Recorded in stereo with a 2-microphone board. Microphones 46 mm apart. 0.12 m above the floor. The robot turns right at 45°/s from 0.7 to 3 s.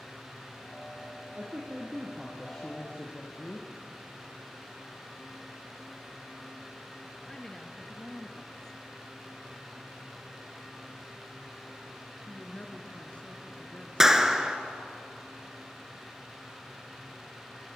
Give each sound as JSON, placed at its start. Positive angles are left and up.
{"t": 1.4, "sound": "a woman speaking", "azimuth_deg": -40, "distance_m": 3.5}
{"t": 7.3, "sound": "a woman speaking", "side_deg": 15, "distance_m": 2.0}
{"t": 12.3, "sound": "a woman speaking", "side_deg": 25, "distance_m": 1.9}
{"t": 14.0, "sound": "a clap", "side_deg": -10, "distance_m": 1.7}